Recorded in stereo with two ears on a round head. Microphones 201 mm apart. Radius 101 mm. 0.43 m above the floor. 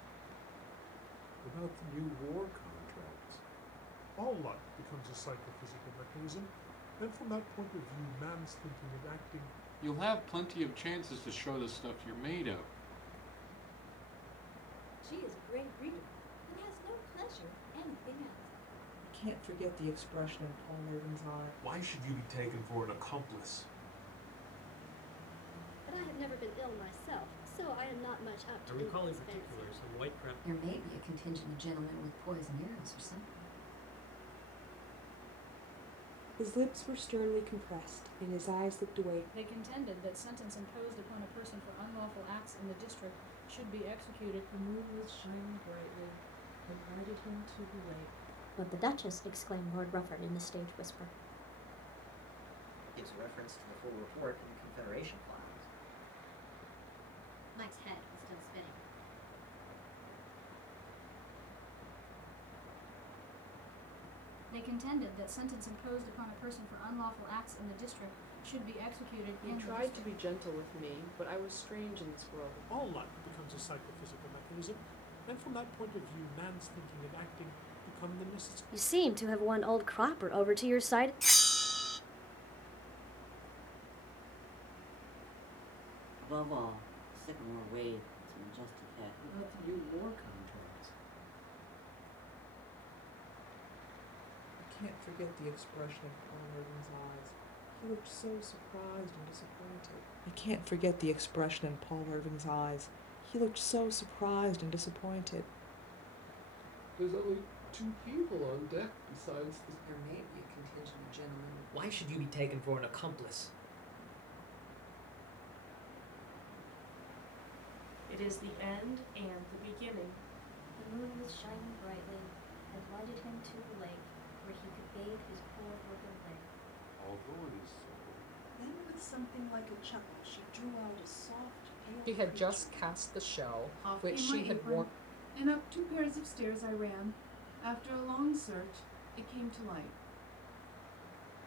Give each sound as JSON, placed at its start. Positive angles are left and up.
{"t": 1.4, "sound": "a man speaking", "side_deg": -10, "distance_m": 1.3}
{"t": 4.2, "sound": "a man speaking", "side_deg": 15, "distance_m": 1.3}
{"t": 9.8, "sound": "a man speaking", "side_deg": 0, "distance_m": 2.5}
{"t": 15.0, "sound": "a woman speaking", "side_deg": 40, "distance_m": 1.9}
{"t": 19.0, "sound": "a woman speaking", "side_deg": -30, "distance_m": 4.5}
{"t": 21.6, "sound": "a man speaking", "side_deg": -15, "distance_m": 4.0}
{"t": 25.9, "sound": "a woman speaking", "side_deg": 25, "distance_m": 1.3}
{"t": 28.7, "sound": "a man speaking", "side_deg": 60, "distance_m": 1.6}
{"t": 30.4, "sound": "a woman speaking", "side_deg": -20, "distance_m": 5.0}
{"t": 36.4, "sound": "a woman speaking", "side_deg": -25, "distance_m": 1.0}
{"t": 39.3, "sound": "a woman speaking", "side_deg": -30, "distance_m": 1.8}
{"t": 44.5, "sound": "a woman speaking", "side_deg": -55, "distance_m": 2.5}
{"t": 48.6, "sound": "a woman speaking", "side_deg": 15, "distance_m": 1.3}
{"t": 53.0, "sound": "a man speaking", "side_deg": -70, "distance_m": 6.5}
{"t": 57.5, "sound": "a woman speaking", "side_deg": -40, "distance_m": 5.0}
{"t": 64.5, "sound": "a woman speaking", "side_deg": -75, "distance_m": 4.0}
{"t": 69.4, "sound": "a woman speaking", "side_deg": -10, "distance_m": 1.4}
{"t": 72.7, "sound": "a man speaking", "side_deg": 25, "distance_m": 1.4}
{"t": 78.7, "sound": "a woman speaking", "side_deg": 0, "distance_m": 0.8}
{"t": 81.2, "sound": "a bell", "side_deg": 0, "distance_m": 0.6}
{"t": 86.2, "sound": "a man speaking", "side_deg": -25, "distance_m": 6.5}
{"t": 89.2, "sound": "a man speaking", "side_deg": -70, "distance_m": 6.5}
{"t": 94.6, "sound": "a woman speaking", "side_deg": 40, "distance_m": 1.6}
{"t": 100.3, "sound": "a woman speaking", "side_deg": 30, "distance_m": 1.0}
{"t": 107.0, "sound": "a woman speaking", "side_deg": -30, "distance_m": 1.4}
{"t": 109.8, "sound": "a woman speaking", "side_deg": -80, "distance_m": 5.5}
{"t": 111.7, "sound": "a man speaking", "side_deg": -40, "distance_m": 1.6}
{"t": 118.1, "sound": "a woman speaking", "side_deg": -50, "distance_m": 5.5}
{"t": 120.8, "sound": "a woman speaking", "side_deg": 5, "distance_m": 4.0}
{"t": 127.0, "sound": "a man speaking", "side_deg": 25, "distance_m": 3.5}
{"t": 128.6, "sound": "a woman speaking", "side_deg": 55, "distance_m": 2.5}
{"t": 132.1, "sound": "a woman speaking", "side_deg": -20, "distance_m": 1.4}
{"t": 133.8, "sound": "a woman speaking", "side_deg": -25, "distance_m": 6.0}